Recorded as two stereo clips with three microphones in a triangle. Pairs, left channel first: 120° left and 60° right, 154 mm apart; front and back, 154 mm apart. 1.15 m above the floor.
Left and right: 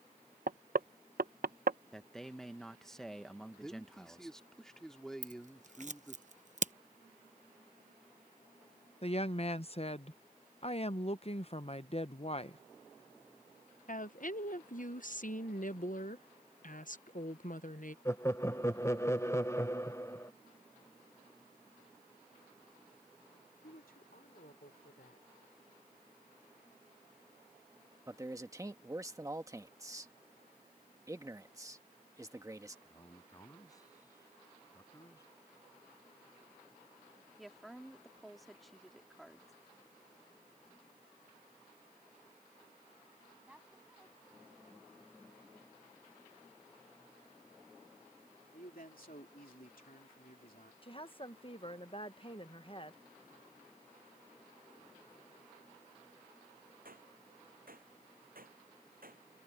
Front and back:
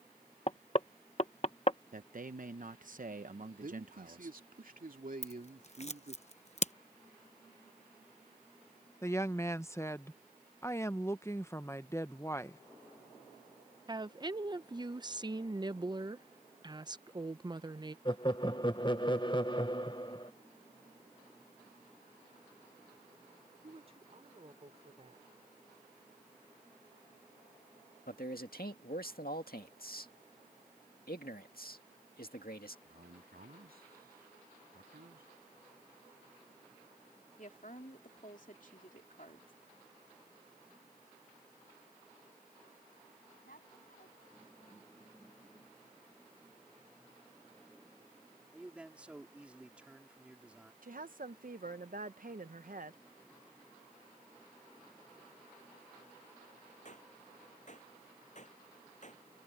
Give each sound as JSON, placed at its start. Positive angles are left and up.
{"t": 0.5, "sound": "knocking", "azimuth_deg": -45}
{"t": 1.9, "sound": "a man speaking", "azimuth_deg": -155}
{"t": 3.6, "sound": "a man speaking", "azimuth_deg": -155}
{"t": 5.2, "sound": "scissors", "azimuth_deg": -35}
{"t": 9.0, "sound": "a woman speaking", "azimuth_deg": 70}
{"t": 13.9, "sound": "a woman speaking", "azimuth_deg": 125}
{"t": 18.1, "sound": "laughter", "azimuth_deg": 50}
{"t": 23.6, "sound": "a woman speaking", "azimuth_deg": 135}
{"t": 28.1, "sound": "a man speaking", "azimuth_deg": 10}
{"t": 32.9, "sound": "a man speaking", "azimuth_deg": -175}
{"t": 37.4, "sound": "a woman speaking", "azimuth_deg": 30}
{"t": 43.4, "sound": "a woman speaking", "azimuth_deg": 25}
{"t": 48.5, "sound": "a man speaking", "azimuth_deg": 100}
{"t": 50.8, "sound": "a woman speaking", "azimuth_deg": 170}
{"t": 56.9, "sound": "a gunshot", "azimuth_deg": -40}